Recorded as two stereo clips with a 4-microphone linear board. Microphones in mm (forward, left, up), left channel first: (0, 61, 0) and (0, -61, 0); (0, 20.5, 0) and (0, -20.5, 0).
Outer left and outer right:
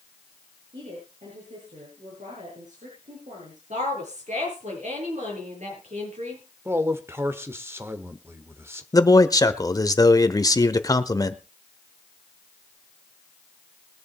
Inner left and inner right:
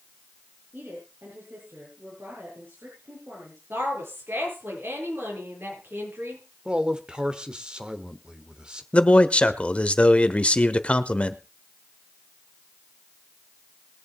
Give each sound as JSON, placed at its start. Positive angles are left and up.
{"t": 0.7, "sound": "a woman speaking", "side_deg": -80, "distance_m": 6.5}
{"t": 3.7, "sound": "a woman speaking", "side_deg": -75, "distance_m": 7.5}
{"t": 6.7, "sound": "a man speaking", "side_deg": -20, "distance_m": 1.4}
{"t": 8.9, "sound": "a man speaking", "side_deg": 30, "distance_m": 1.1}